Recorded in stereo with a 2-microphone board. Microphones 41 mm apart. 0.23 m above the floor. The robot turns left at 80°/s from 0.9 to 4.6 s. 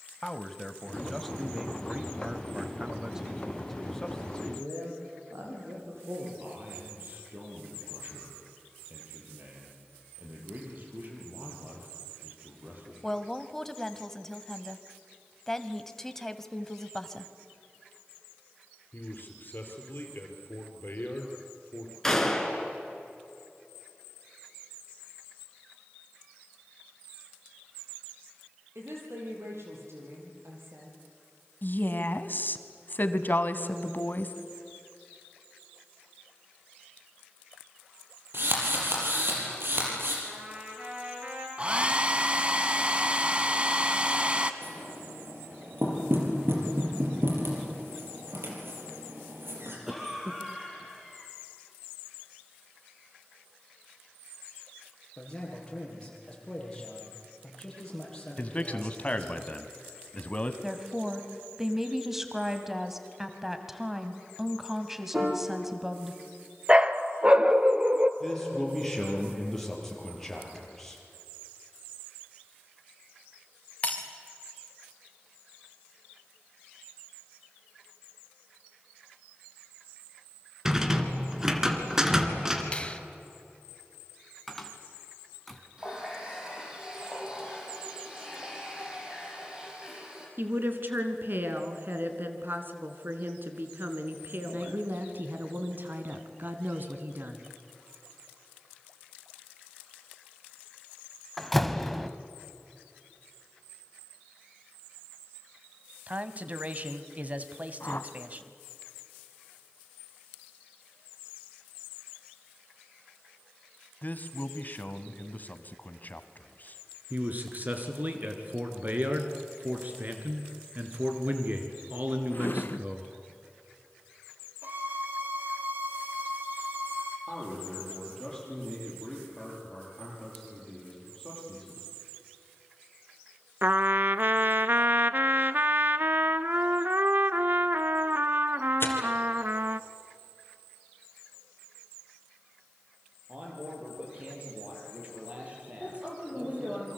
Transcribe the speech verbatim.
Powers, therefore, justly made a great part of our convalescing needs and substances. Yes, I have the full. I am Stone Crusher, answered the man, and the greatest wish of my life is to rest. Boil one quart of lentils until tender, then heat two tablespoonfuls of butter. He was successively at Fort Bayard, Fort... Is this Lady Rachel's doing? I said. Yes, said the jolliest of the boys. For example, twins, as Boyd has shown, have just as much sense. His vixen was tired by then, as well as... Therefore, they may be described as, at that time, unconscious in the sense above. This will be shown in the subsequent chapters. He would have turned pale had it been possible for him to become any paler. The night we left, he had a woman tied up. God knows what he done. Time to duration is as place to expansion. This will be shown in the subsequent chapters. He was successively at Fort Bayard, Fort Stanton, and Fort Wingate, all in New Mexico. Powers, therefore, justly made a great part of our complex diseases of substances. On board were put cans of water, which were lashed fast.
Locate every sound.
0.2 s a man speaking: 15° left (ahead or behind), 1.0 m; by 4.6 s 25° left (ahead or behind), 1.0 m
4.5 s a man speaking: 75° right (ahead or behind), 10 m; by 6.3 s 80° right, 10 m
6.4 s a man speaking: 50° right (ahead or behind), 7 m
13.0 s a woman speaking: 10° left (ahead or behind), 1.2 m
18.9 s a man speaking: 50° left (ahead or behind), 4.5 m
22.0 s a gunshot: 10° left (ahead or behind), 3 m
28.8 s a woman speaking: 80° right, 6.5 m
31.6 s a woman speaking: 50° left (ahead or behind), 1.4 m
38.3 s a drill: 60° right (ahead or behind), 7 m
40.2 s a trumpet: 25° right (ahead or behind), 5 m
41.6 s a hair dryer: 25° right (ahead or behind), 1.2 m
44.6 s knocking: 65° right (ahead or behind), 5.5 m
49.9 s a cough: 5° right (ahead or behind), 2.5 m
55.2 s a man speaking: 15° left (ahead or behind), 7 m
58.4 s a man speaking: 30° left (ahead or behind), 1.2 m
60.6 s a woman speaking: 5° right (ahead or behind), 1.8 m
65.1 s a piano: 30° right (ahead or behind), 4 m
66.7 s a dog barking: 25° right (ahead or behind), 1.0 m
68.2 s a man speaking: 5° left (ahead or behind), 6.5 m
73.8 s breaking glass: 30° left (ahead or behind), 4 m
80.7 s a rattle: 10° right (ahead or behind), 2.5 m
82.7 s a finger snap: 25° left (ahead or behind), 1.0 m
84.5 s a cupboard door: 5° left (ahead or behind), 2.5 m
85.8 s a running tap: 20° right (ahead or behind), 5.5 m
90.4 s a woman speaking: 55° right (ahead or behind), 2.5 m
94.4 s a woman speaking: 50° right (ahead or behind), 2.5 m
101.4 s a door slam: 5° left (ahead or behind), 1.0 m
106.1 s a man speaking: 35° right (ahead or behind), 1.3 m
107.8 s a whoosh: 55° left (ahead or behind), 1.1 m
114.0 s a man speaking: 45° left (ahead or behind), 1.4 m
117.1 s a man speaking: 40° right (ahead or behind), 3 m
122.3 s a drawer: 55° left (ahead or behind), 0.6 m
124.6 s a violin: 50° right (ahead or behind), 2.5 m
127.3 s a man speaking: 15° left (ahead or behind), 9 m
133.6 s a trumpet: 50° right (ahead or behind), 0.5 m
138.8 s tearing paper: 60° left (ahead or behind), 3 m
143.3 s a man speaking: 35° right (ahead or behind), 7.5 m
145.8 s a woman speaking: 30° right (ahead or behind), 7 m